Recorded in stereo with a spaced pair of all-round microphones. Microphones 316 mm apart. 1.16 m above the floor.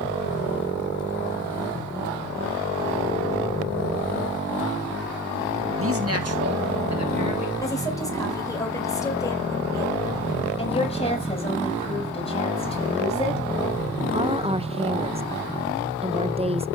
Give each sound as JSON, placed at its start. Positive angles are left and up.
{"t": 5.8, "sound": "a man speaking", "side_deg": -40, "distance_m": 2.0}
{"t": 7.6, "sound": "a woman speaking", "side_deg": 10, "distance_m": 6.0}
{"t": 10.6, "sound": "a woman speaking", "side_deg": 20, "distance_m": 7.0}
{"t": 14.1, "sound": "a woman speaking", "side_deg": -20, "distance_m": 0.7}